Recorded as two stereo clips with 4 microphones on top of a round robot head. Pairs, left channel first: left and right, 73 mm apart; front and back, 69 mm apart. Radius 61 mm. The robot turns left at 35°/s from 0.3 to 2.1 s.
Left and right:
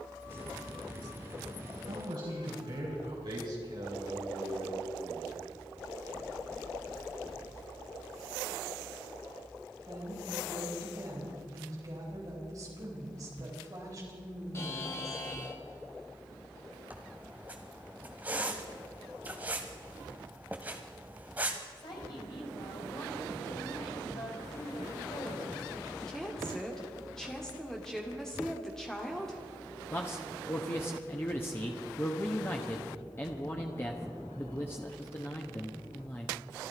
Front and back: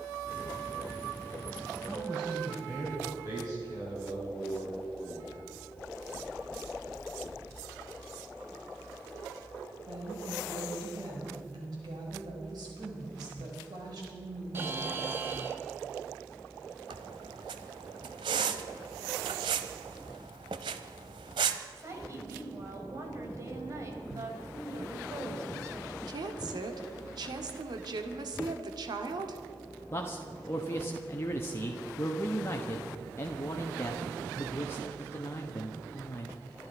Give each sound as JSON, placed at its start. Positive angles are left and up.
{"t": 1.9, "sound": "a man speaking", "azimuth_deg": -105, "distance_m": 3.5}
{"t": 3.2, "sound": "a man speaking", "azimuth_deg": -130, "distance_m": 5.0}
{"t": 5.8, "sound": "footsteps", "azimuth_deg": 175, "distance_m": 6.5}
{"t": 9.9, "sound": "a woman speaking", "azimuth_deg": -140, "distance_m": 4.5}
{"t": 14.5, "sound": "a buzzer", "azimuth_deg": 135, "distance_m": 1.5}
{"t": 16.9, "sound": "a squeak", "azimuth_deg": -165, "distance_m": 0.8}
{"t": 21.8, "sound": "a woman speaking", "azimuth_deg": 135, "distance_m": 4.0}
{"t": 26.1, "sound": "a woman speaking", "azimuth_deg": 175, "distance_m": 2.0}
{"t": 29.9, "sound": "a man speaking", "azimuth_deg": 40, "distance_m": 1.2}